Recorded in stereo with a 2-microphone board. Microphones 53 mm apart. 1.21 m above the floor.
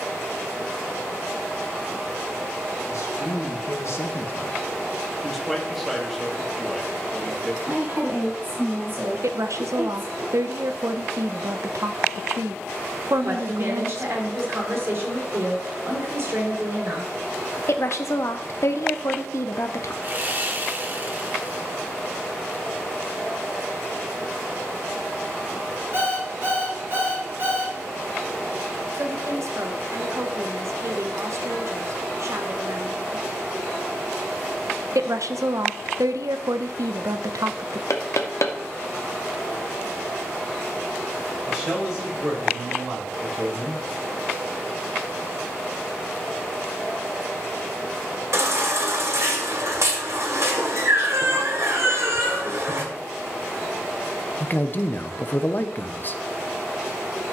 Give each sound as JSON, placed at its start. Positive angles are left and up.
{"t": 2.9, "sound": "a man speaking", "side_deg": 75, "distance_m": 1.9}
{"t": 5.2, "sound": "a man speaking", "side_deg": 0, "distance_m": 1.8}
{"t": 7.7, "sound": "a woman speaking", "side_deg": -50, "distance_m": 4.0}
{"t": 9.2, "sound": "a woman speaking", "side_deg": -70, "distance_m": 0.5}
{"t": 13.2, "sound": "a woman speaking", "side_deg": -55, "distance_m": 3.0}
{"t": 17.7, "sound": "a woman speaking", "side_deg": 60, "distance_m": 0.7}
{"t": 20.0, "sound": "sawing", "side_deg": -35, "distance_m": 1.0}
{"t": 25.9, "sound": "an alarm clock", "side_deg": -45, "distance_m": 5.0}
{"t": 28.9, "sound": "a woman speaking", "side_deg": -60, "distance_m": 0.9}
{"t": 35.0, "sound": "a woman speaking", "side_deg": -85, "distance_m": 0.5}
{"t": 37.9, "sound": "knocking", "side_deg": 70, "distance_m": 0.8}
{"t": 41.5, "sound": "a man speaking", "side_deg": -15, "distance_m": 4.5}
{"t": 48.3, "sound": "a baby crying", "side_deg": -55, "distance_m": 1.6}
{"t": 54.4, "sound": "a man speaking", "side_deg": 35, "distance_m": 0.6}